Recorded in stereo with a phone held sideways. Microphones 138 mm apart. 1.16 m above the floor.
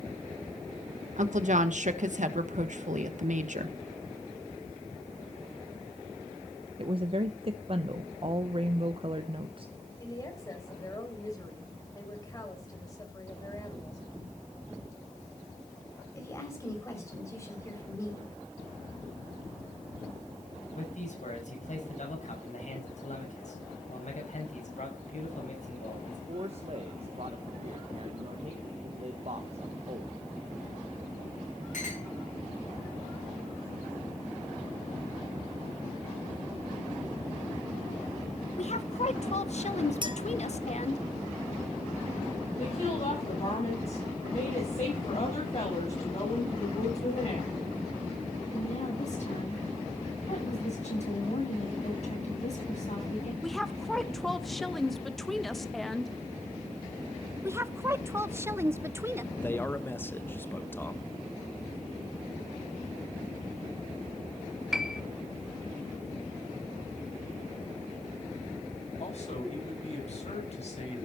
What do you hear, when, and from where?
1.2 s a woman speaking: 65° right (ahead or behind), 1.3 m
6.8 s a woman speaking: 45° right (ahead or behind), 0.6 m
10.0 s a woman speaking: 25° left (ahead or behind), 4.5 m
16.1 s a woman speaking: 20° left (ahead or behind), 5.5 m
20.8 s a man speaking: 65° left (ahead or behind), 6 m
26.3 s a man speaking: 50° right (ahead or behind), 1.2 m
31.7 s a clink: 70° left (ahead or behind), 5 m
38.6 s a woman speaking: 55° left (ahead or behind), 0.8 m
40.0 s a clink: 35° right (ahead or behind), 0.8 m
42.6 s a woman speaking: 55° left (ahead or behind), 7 m
48.5 s a woman speaking: 60° left (ahead or behind), 9 m
53.4 s a woman speaking: centre (ahead or behind), 1.0 m
57.4 s a woman speaking: 20° right (ahead or behind), 0.5 m
59.3 s a man speaking: 15° left (ahead or behind), 1.0 m
64.7 s a piano: 5° right (ahead or behind), 0.5 m
69.0 s a man speaking: 55° left (ahead or behind), 6.5 m